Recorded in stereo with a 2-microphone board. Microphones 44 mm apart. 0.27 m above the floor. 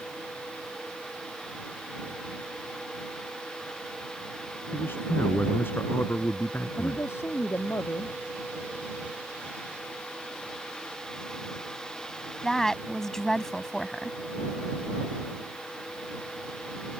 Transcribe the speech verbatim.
I wish to know whether Mister Arbor would be back tonight. Did they send me to Mother? That was dreadful for her.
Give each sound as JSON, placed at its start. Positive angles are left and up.
{"t": 4.7, "sound": "a man speaking", "side_deg": 55}
{"t": 6.8, "sound": "a man speaking", "side_deg": 70}
{"t": 12.4, "sound": "a woman speaking", "side_deg": 10}